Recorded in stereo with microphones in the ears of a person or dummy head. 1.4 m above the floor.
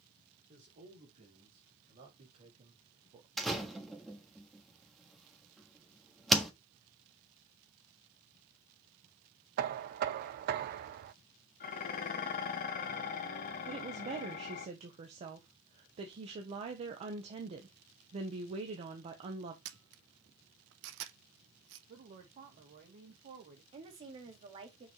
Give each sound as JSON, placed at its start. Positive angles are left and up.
{"t": 0.5, "sound": "a man speaking", "side_deg": -45, "distance_m": 4.0}
{"t": 3.4, "sound": "a door slam", "side_deg": -5, "distance_m": 1.3}
{"t": 9.6, "sound": "knocking", "side_deg": -50, "distance_m": 0.6}
{"t": 11.6, "sound": "dishes clattering", "side_deg": 35, "distance_m": 0.7}
{"t": 13.7, "sound": "a woman speaking", "side_deg": -30, "distance_m": 1.1}
{"t": 19.6, "sound": "a camera shutter", "side_deg": -75, "distance_m": 0.8}
{"t": 21.9, "sound": "a woman speaking", "side_deg": -45, "distance_m": 1.5}
{"t": 23.7, "sound": "a woman speaking", "side_deg": -35, "distance_m": 2.0}